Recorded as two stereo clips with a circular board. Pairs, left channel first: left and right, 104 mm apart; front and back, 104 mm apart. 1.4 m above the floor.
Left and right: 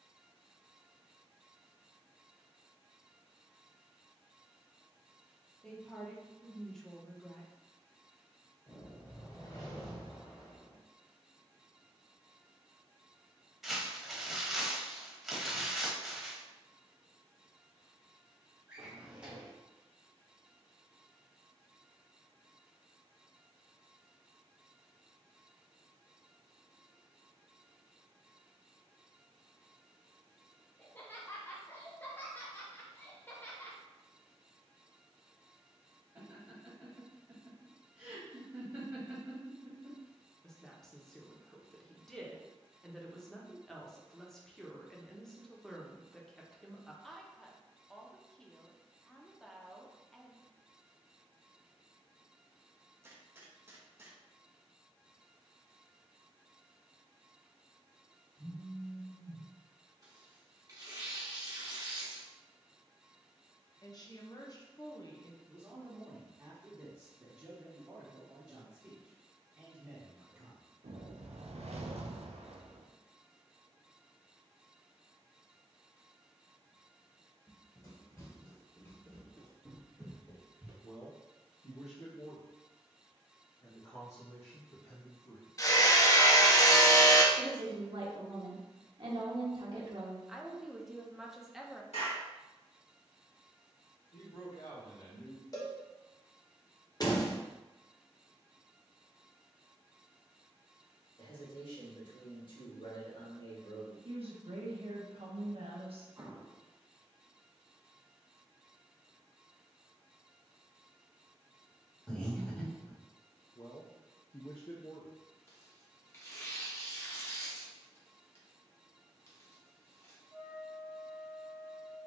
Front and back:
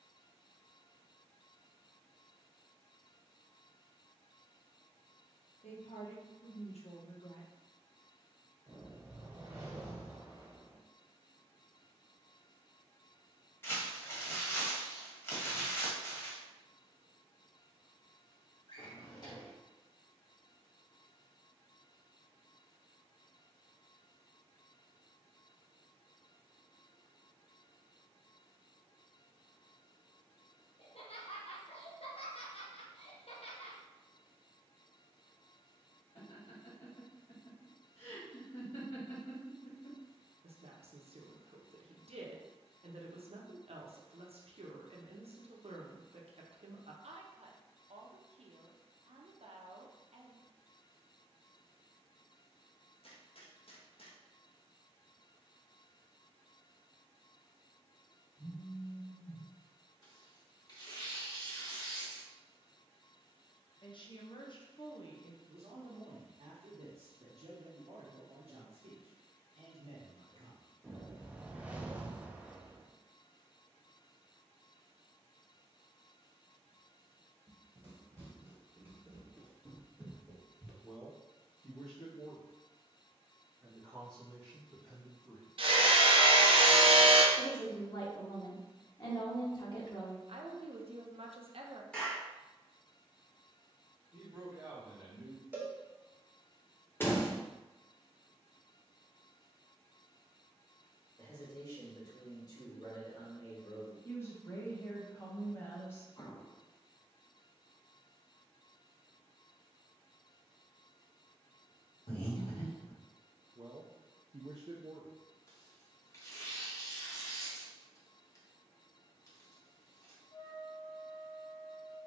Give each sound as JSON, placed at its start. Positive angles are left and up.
{"t": 5.6, "sound": "a woman speaking", "azimuth_deg": 5, "distance_m": 1.0}
{"t": 8.7, "sound": "a whoosh", "azimuth_deg": 125, "distance_m": 1.6}
{"t": 13.6, "sound": "crumpling", "azimuth_deg": -5, "distance_m": 1.3}
{"t": 18.7, "sound": "a drawer", "azimuth_deg": -15, "distance_m": 1.7}
{"t": 30.8, "sound": "laughter", "azimuth_deg": 20, "distance_m": 0.6}
{"t": 36.1, "sound": "laughter", "azimuth_deg": -15, "distance_m": 1.4}
{"t": 40.4, "sound": "a woman speaking", "azimuth_deg": 175, "distance_m": 0.9}
{"t": 47.0, "sound": "a woman speaking", "azimuth_deg": 175, "distance_m": 0.7}
{"t": 53.0, "sound": "a gunshot", "azimuth_deg": -25, "distance_m": 0.8}
{"t": 58.4, "sound": "a phone buzzing", "azimuth_deg": 0, "distance_m": 1.5}
{"t": 60.0, "sound": "tearing paper", "azimuth_deg": -40, "distance_m": 1.4}
{"t": 63.8, "sound": "a woman speaking", "azimuth_deg": 35, "distance_m": 0.8}
{"t": 65.5, "sound": "a man speaking", "azimuth_deg": -160, "distance_m": 0.9}
{"t": 70.8, "sound": "a whoosh", "azimuth_deg": -105, "distance_m": 0.5}
{"t": 77.5, "sound": "running footsteps", "azimuth_deg": 125, "distance_m": 2.0}
{"t": 80.8, "sound": "a man speaking", "azimuth_deg": 85, "distance_m": 1.3}
{"t": 85.6, "sound": "hammering", "azimuth_deg": 145, "distance_m": 0.7}
{"t": 87.3, "sound": "a woman speaking", "azimuth_deg": -45, "distance_m": 1.0}
{"t": 90.3, "sound": "a woman speaking", "azimuth_deg": 180, "distance_m": 0.7}
{"t": 91.9, "sound": "a clap", "azimuth_deg": 80, "distance_m": 1.7}
{"t": 94.1, "sound": "a man speaking", "azimuth_deg": 105, "distance_m": 1.7}
{"t": 95.5, "sound": "a cowbell", "azimuth_deg": 120, "distance_m": 0.7}
{"t": 97.0, "sound": "a door slam", "azimuth_deg": 60, "distance_m": 0.7}
{"t": 101.2, "sound": "a man speaking", "azimuth_deg": 50, "distance_m": 1.9}
{"t": 104.0, "sound": "a woman speaking", "azimuth_deg": -65, "distance_m": 1.1}
{"t": 106.2, "sound": "an explosion", "azimuth_deg": -40, "distance_m": 0.9}
{"t": 112.1, "sound": "breathing", "azimuth_deg": 10, "distance_m": 1.3}
{"t": 113.5, "sound": "a man speaking", "azimuth_deg": 135, "distance_m": 0.6}
{"t": 115.5, "sound": "tearing paper", "azimuth_deg": 40, "distance_m": 1.0}
{"t": 120.3, "sound": "a flute", "azimuth_deg": -30, "distance_m": 1.0}